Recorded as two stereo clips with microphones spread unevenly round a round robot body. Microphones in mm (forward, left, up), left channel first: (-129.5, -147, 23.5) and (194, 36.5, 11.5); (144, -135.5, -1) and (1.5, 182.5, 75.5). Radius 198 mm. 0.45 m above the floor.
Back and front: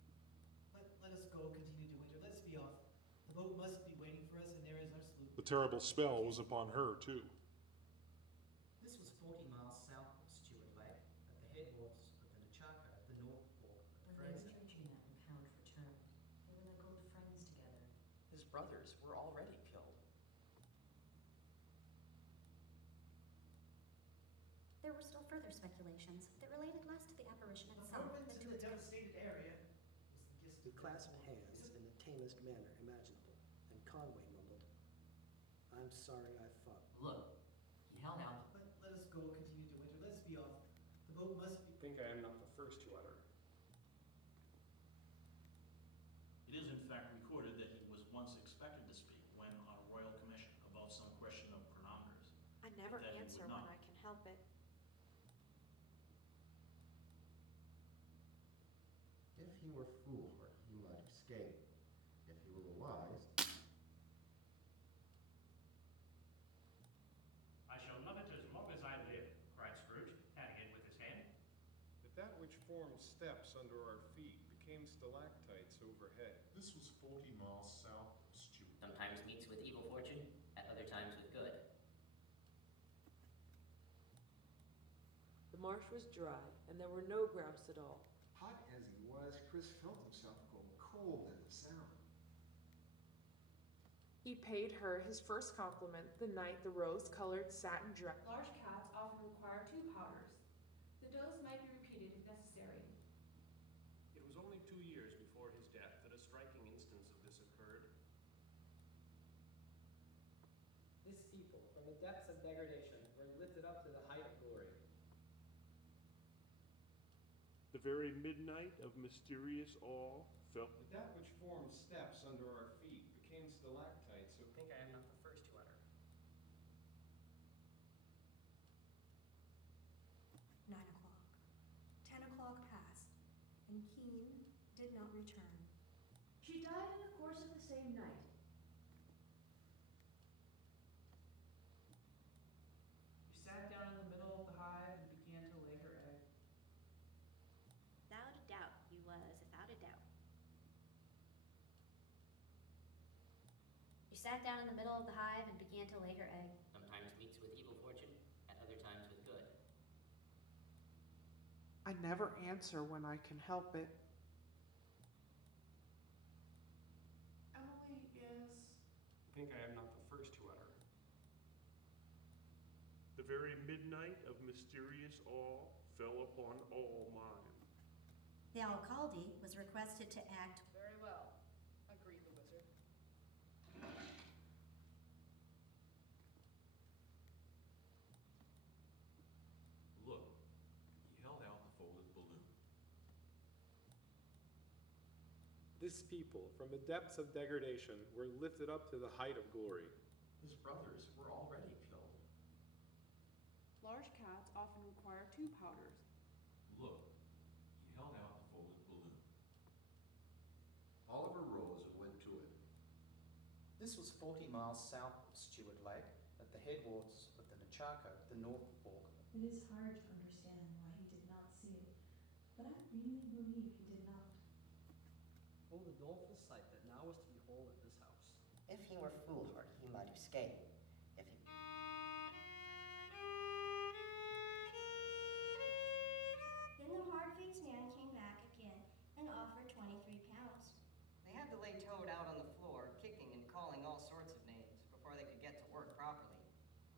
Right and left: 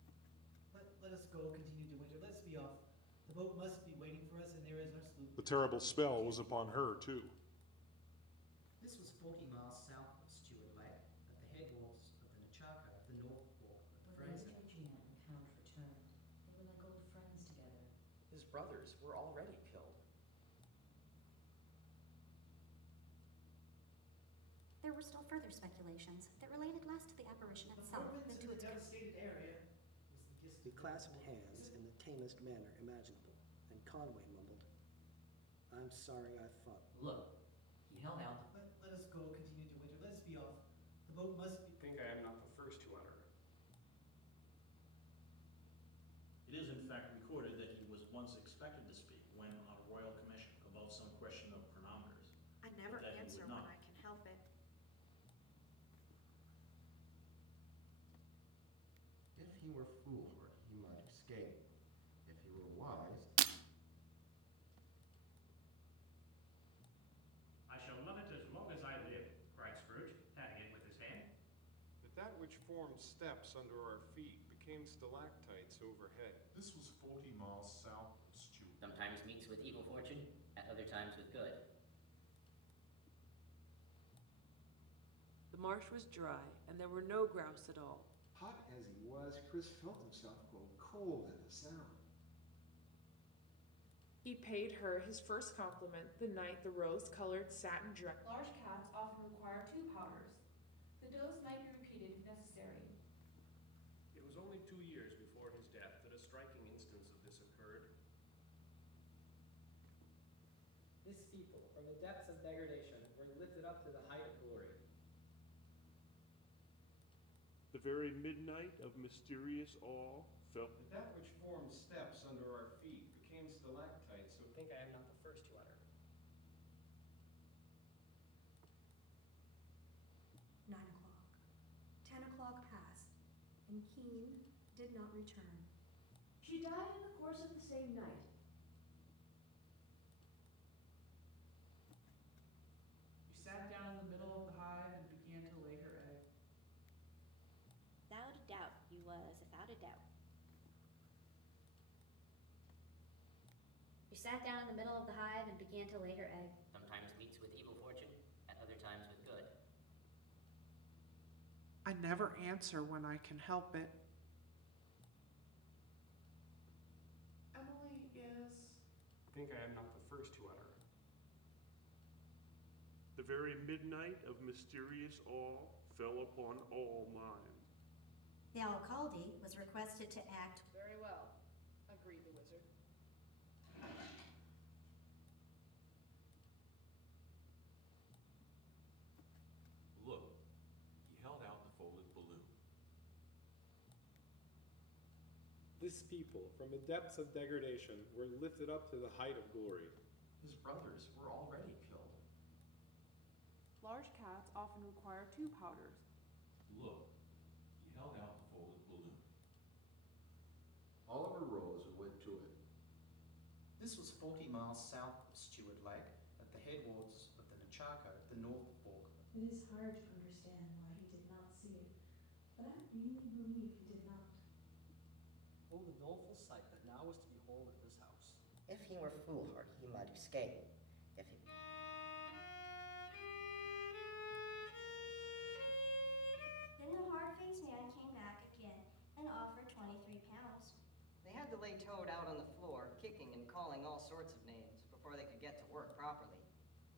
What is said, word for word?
Let, let us go, continue to winter. Let's be off. The boat must be waiting for us, and there is no sloop. The terrible spell was upon her, too. This was forty miles south of Stewart Lake, at the headwaters of the Nechako, the North Fork of the Fraser. Eugene and Count returned. They were like old friends together. His brothers were already killed. There were still further speculations that related less to the apparition itself than to its devastated area. He clasped hands in the tamest manner imaginable, and Conway mumbled, "I'm sorry I fought." Look, he held out. Let, let us go, continue to winter. Let's be off. The boat must be... I think I am not the first to utter. It is in fact recorded that he was once expected to speak when on a royal commission about some question of chronometers. I never answer when I can help it. If he were fool, he might escape. If he were wise... I shall love it as long as I live, cried Scrooge, patting it with his hand. But that which formed steps under our feet became stalactites overhead. This was forty miles south of Stewart. Sometimes meets with evil fortune, at other times with good. The marsh was dry, and there were no grouse at all. Hot as he was, Chris felt himself grow cold at the sound. He paid her his first compliment the night the rose-colored satin dress. Large cats often require two powders. The dose might be repeated if necessary. It was only two years before his death that a striking instance of this occurred. This people, from the depths of degradation, were lifted up to the height of glory. The very midnight of mysterious awe felt that that which formed steps under our feet became stalactites. So I think I am not the first to utter. Nine o'clock. Ten o'clock passed, and Keene did not return. She died in the course of the same night. She sat down in the middle of the hive and began to lay her egg. Without a doubt, he was, without a doubt. She sat down in the middle of the hive and began to lay her egg. Sometimes meets with evil fortune, at other times with good. I never answer when I can help it. Emily is... I think I am not the first to utter. The very midnight of mysterious awe fell upon all minds. The Alcalde was requested to act. Very well, agreed the wizard. Look, he held out the folded balloon. This people, from the depths of degradation, were lifted up to the height of glory. His brothers were already killed. Large cats often require two powders. Look, he held out the folded balloon. Oliver rose and went to it. This was forty miles south of Stewart Lake, at the headwaters of the Nechako, the North Fork. It is hard to understand why he did not see it, but I really believe he did not. Oh, the doleful sight that now is to behold at this house. If he were foolhardy, he might escape. If he... Then the hard-faced man came back again and offered twenty-three pounds. They had to lay Toad out on the floor, kicking and calling all sorts of names before they could get to work properly.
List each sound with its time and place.
0.7 s a man speaking: 170° right, 4.5 m
5.4 s a man speaking: 30° right, 0.8 m
8.8 s a man speaking: 10° right, 7.5 m
14.0 s a woman speaking: 140° right, 4.5 m
18.3 s a woman speaking: 175° right, 1.8 m
24.8 s a woman speaking: 80° left, 2 m
27.8 s a man speaking: 115° right, 7.5 m
30.6 s a man speaking: 60° left, 1.2 m
36.9 s a man speaking: 130° right, 5 m
38.5 s a man speaking: 100° right, 5 m
41.8 s a man speaking: 45° right, 5.5 m
46.5 s a man speaking: 125° right, 4 m
52.6 s a woman speaking: 80° right, 1.5 m
59.4 s a man speaking: 85° left, 4 m
63.4 s breaking glass: 115° left, 0.8 m
67.7 s a man speaking: 125° right, 5.5 m
72.0 s a man speaking: 90° left, 1.4 m
76.5 s a man speaking: 95° right, 5 m
78.8 s a man speaking: straight behind, 4.5 m
85.5 s a woman speaking: 95° left, 0.8 m
88.3 s a man speaking: 10° left, 3.5 m
94.2 s a woman speaking: 75° right, 1.2 m
98.2 s a woman speaking: 105° right, 7 m
104.1 s a man speaking: 10° right, 3 m
111.0 s a man speaking: 110° right, 2 m
117.7 s a man speaking: 85° right, 0.7 m
120.8 s a man speaking: 80° right, 9 m
124.5 s a man speaking: straight ahead, 5 m
130.7 s a woman speaking: straight behind, 2 m
136.4 s a woman speaking: 30° right, 6 m
143.3 s a woman speaking: 165° left, 4 m
148.1 s a woman speaking: 30° left, 1.0 m
154.1 s a woman speaking: 175° right, 1.6 m
156.7 s a man speaking: 75° left, 4 m
161.8 s a woman speaking: 140° left, 0.7 m
167.5 s a woman speaking: straight ahead, 4 m
169.3 s a man speaking: 15° left, 4.5 m
173.2 s a man speaking: 70° left, 1.3 m
178.5 s a woman speaking: 25° right, 2.5 m
180.7 s a woman speaking: 45° left, 2.5 m
183.6 s a drawer: 60° right, 6 m
189.9 s a man speaking: 160° left, 1.7 m
195.8 s a man speaking: 60° right, 0.9 m
200.4 s a woman speaking: 95° right, 4.5 m
203.8 s a woman speaking: 140° right, 0.9 m
206.7 s a man speaking: 110° right, 8.5 m
211.1 s a man speaking: 165° right, 4.5 m
213.8 s a man speaking: 75° right, 2.5 m
219.3 s a woman speaking: 70° right, 10 m
225.7 s a man speaking: 105° left, 3.5 m
228.7 s a man speaking: 50° left, 2.5 m
231.5 s a violin: 120° right, 1.2 m
236.8 s a woman speaking: 40° right, 6.5 m
241.2 s a man speaking: 20° left, 4 m